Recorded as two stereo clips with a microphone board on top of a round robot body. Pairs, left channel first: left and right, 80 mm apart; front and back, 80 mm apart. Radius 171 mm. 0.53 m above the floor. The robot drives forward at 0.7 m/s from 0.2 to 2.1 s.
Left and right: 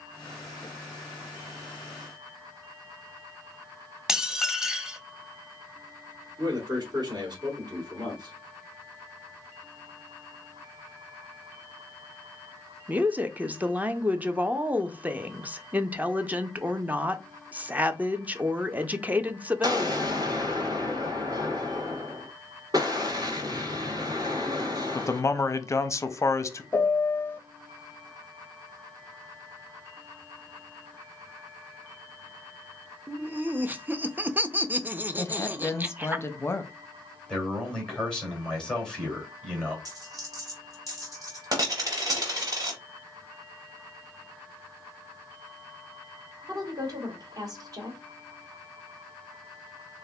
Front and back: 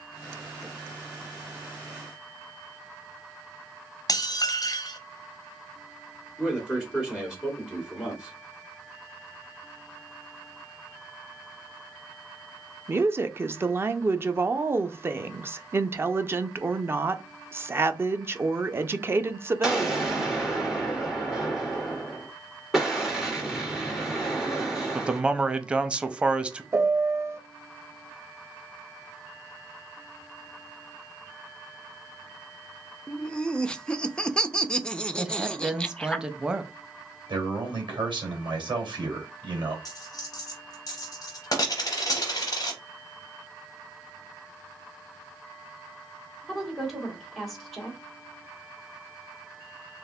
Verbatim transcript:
You are the first person I have spoken to for months. Music is the language of all things, intelligent or not, savage or educated civilian. But the mummer had gone so far as to... It had been splendid work. There were only Carson and myself here, you know. How about you go to work? Asked Jack.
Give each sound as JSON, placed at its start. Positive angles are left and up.
{"t": 4.1, "sound": "dishes clattering", "azimuth_deg": -10, "distance_m": 0.7}
{"t": 6.4, "sound": "a man speaking", "azimuth_deg": -90, "distance_m": 1.7}
{"t": 12.9, "sound": "a woman speaking", "azimuth_deg": -145, "distance_m": 0.7}
{"t": 19.6, "sound": "an explosion", "azimuth_deg": -95, "distance_m": 1.6}
{"t": 24.9, "sound": "a man speaking", "azimuth_deg": 110, "distance_m": 0.7}
{"t": 26.7, "sound": "a piano", "azimuth_deg": 140, "distance_m": 0.8}
{"t": 33.1, "sound": "laughter", "azimuth_deg": -60, "distance_m": 0.7}
{"t": 35.2, "sound": "a woman speaking", "azimuth_deg": 110, "distance_m": 0.7}
{"t": 37.3, "sound": "a man speaking", "azimuth_deg": 170, "distance_m": 2.0}
{"t": 39.9, "sound": "a dropped coin", "azimuth_deg": -45, "distance_m": 0.6}
{"t": 46.5, "sound": "a woman speaking", "azimuth_deg": -85, "distance_m": 1.8}